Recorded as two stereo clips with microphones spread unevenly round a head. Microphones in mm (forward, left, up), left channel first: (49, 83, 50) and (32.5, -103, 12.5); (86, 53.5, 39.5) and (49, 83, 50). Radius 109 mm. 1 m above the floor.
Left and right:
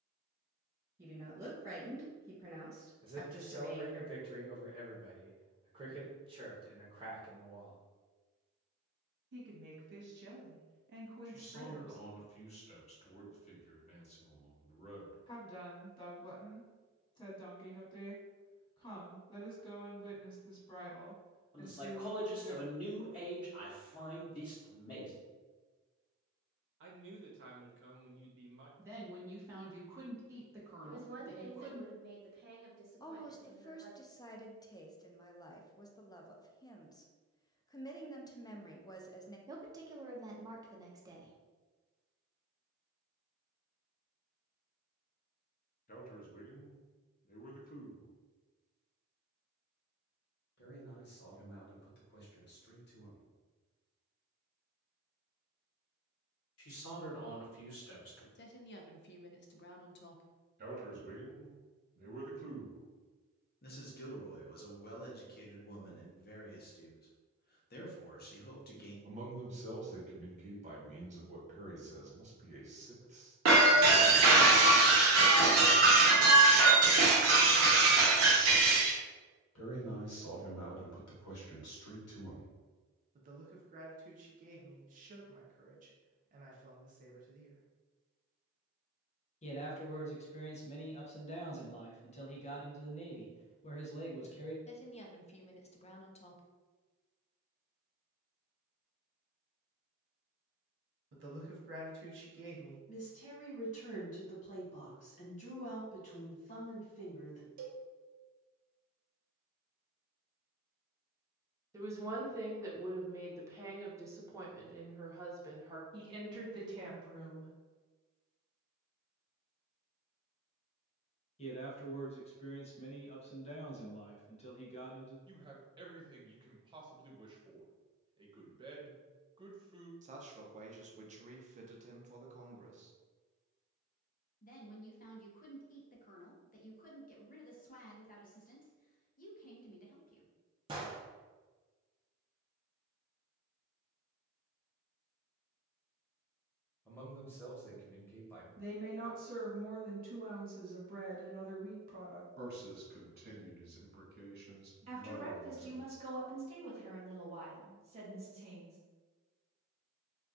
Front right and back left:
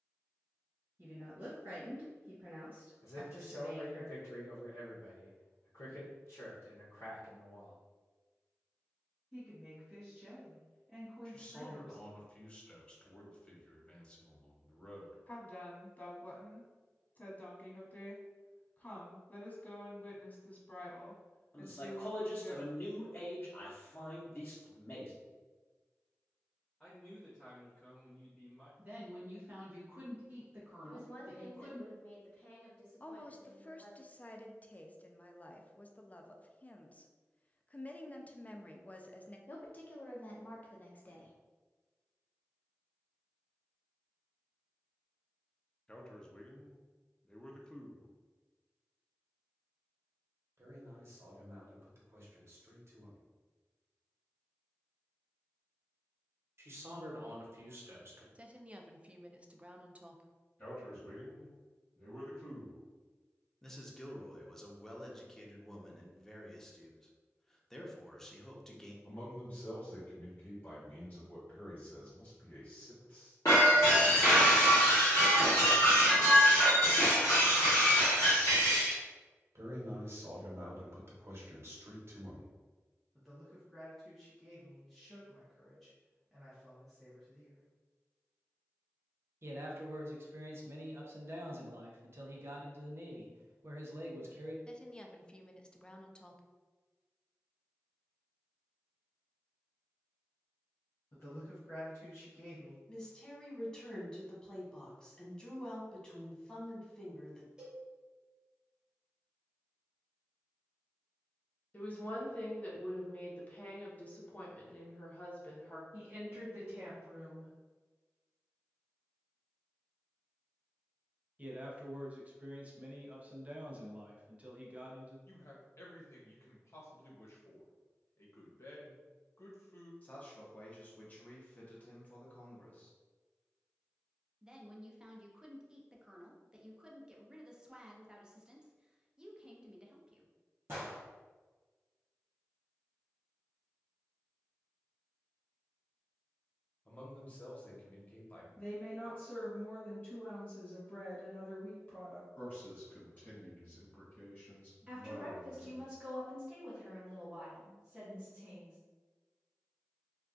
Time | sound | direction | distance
1.0 | a woman speaking | 160° right | 1.4 m
3.0 | a man speaking | 35° right | 0.8 m
9.3 | a woman speaking | 115° right | 1.0 m
11.2 | a man speaking | 25° left | 1.2 m
15.3 | a woman speaking | 15° left | 1.3 m
21.5 | a man speaking | 10° left | 0.8 m
26.8 | a man speaking | 120° right | 0.8 m
28.8 | a woman speaking | 155° right | 0.6 m
30.8 | a woman speaking | 75° right | 1.2 m
33.0 | a woman speaking | 10° left | 0.5 m
39.5 | a woman speaking | 40° right | 0.6 m
45.9 | a man speaking | 35° left | 0.7 m
50.6 | a man speaking | 120° left | 1.1 m
56.6 | a man speaking | 105° left | 1.0 m
58.4 | a woman speaking | 70° left | 0.5 m
60.6 | a man speaking | 105° right | 1.1 m
63.6 | a man speaking | 40° left | 0.8 m
69.0 | a man speaking | 65° right | 1.3 m
73.5 | breaking glass | 95° right | 0.8 m
79.5 | a man speaking | 110° left | 1.1 m
83.2 | a man speaking | 110° right | 0.7 m
89.4 | a man speaking | 140° left | 0.6 m
94.7 | a woman speaking | 25° left | 0.6 m
101.1 | a man speaking | 80° right | 1.2 m
102.9 | a woman speaking | 25° left | 1.3 m
107.6 | a cowbell | 135° right | 0.5 m
111.7 | a woman speaking | 40° right | 0.9 m
115.9 | a woman speaking | 155° right | 0.7 m
121.4 | a man speaking | 100° left | 0.7 m
125.3 | a man speaking | 30° right | 0.9 m
130.0 | a man speaking | 65° right | 0.7 m
134.4 | a woman speaking | 55° left | 0.7 m
140.7 | a gunshot | 170° right | 0.5 m
146.8 | a man speaking | straight ahead | 1.1 m
148.6 | a woman speaking | 70° right | 1.5 m
152.4 | a man speaking | 75° right | 1.5 m
154.9 | a woman speaking | 135° right | 1.0 m